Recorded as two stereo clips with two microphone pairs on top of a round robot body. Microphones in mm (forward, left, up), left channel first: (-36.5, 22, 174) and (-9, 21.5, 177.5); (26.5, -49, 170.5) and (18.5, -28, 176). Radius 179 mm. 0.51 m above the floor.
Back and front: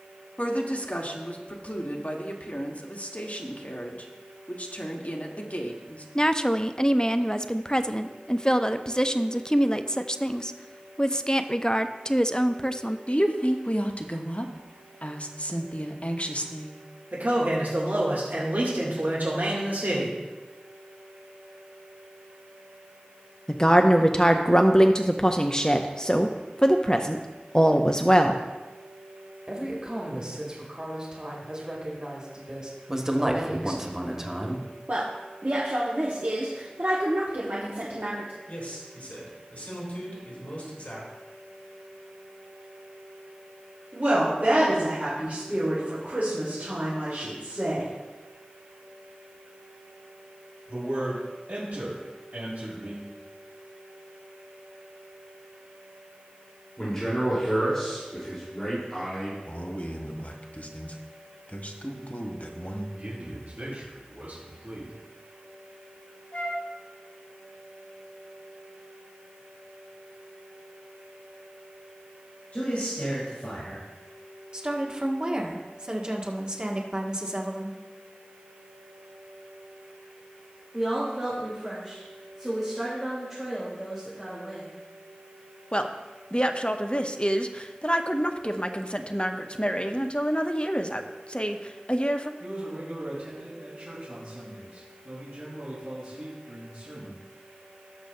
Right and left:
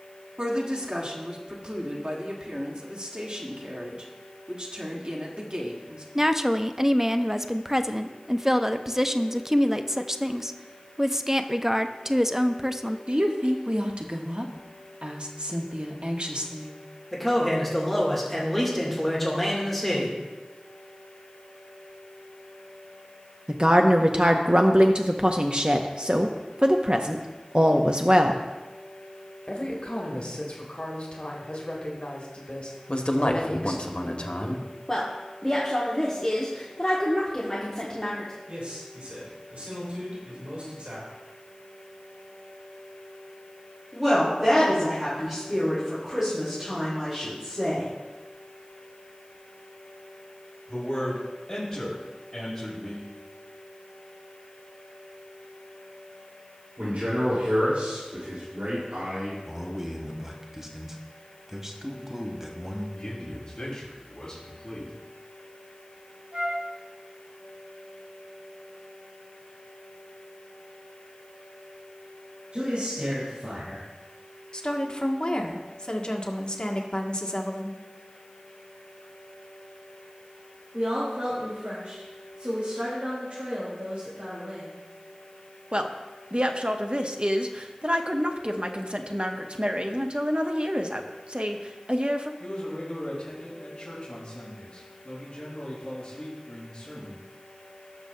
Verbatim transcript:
Further discussion was precluded by the appearance of a station carriage, which turned in at the gate. Naturally, any man who has been president and filled other positions accumulates such things, with scant regard to his own personal... Do you think we ought to go up? Asked Cynthia anxiously. The Kohen is the lowest and least influential man in the city. The gardener retired grumbling to the potting shed, so, for the present, all was well. Every economist since Ricardo's time has recognized this. Was delightful once upon a time. Well, the upshot of this is that I could not give my consent to Margaret. Yes, he said. The similitude is most exact. Well, that is a happy spirit for Christmas time, I should say. The word enter answered me. When General Harris, with his right eye far away in the black distance, there still glowed that one Indian's victory was complete. Julia stared at the fire. Started from where? Said a gentleman standing by Missus Evelyn. We all felt refreshed, so we started on the trail of those that got away. Well, the upshot of this is that I could not give my consent to Margaret's marrying until another year is out. Say, a year from... He was a regular attendant at church on Sundays, though he generally fell asleep during the sermon.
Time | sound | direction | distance
0.4 | a woman speaking | 155° left | 1.6 m
6.2 | a woman speaking | 165° right | 0.7 m
13.1 | a woman speaking | 150° left | 1.2 m
17.1 | a man speaking | 5° left | 2.5 m
23.5 | a woman speaking | 150° left | 0.8 m
29.5 | a woman speaking | 60° right | 2 m
32.9 | a man speaking | 75° right | 1.6 m
34.9 | a woman speaking | 15° right | 1.6 m
38.5 | a man speaking | 135° left | 5.5 m
43.9 | a woman speaking | 30° left | 4 m
50.7 | a man speaking | 10° right | 4 m
56.8 | a man speaking | 110° left | 3.5 m
59.5 | a man speaking | 175° right | 1.6 m
63.0 | a man speaking | 20° right | 4 m
66.3 | a flute | 140° left | 1.9 m
72.5 | a man speaking | 145° left | 4.5 m
74.5 | a woman speaking | 55° right | 1.8 m
80.7 | a woman speaking | 85° left | 3 m
85.7 | a woman speaking | 150° left | 1.0 m
92.4 | a man speaking | 15° right | 4.5 m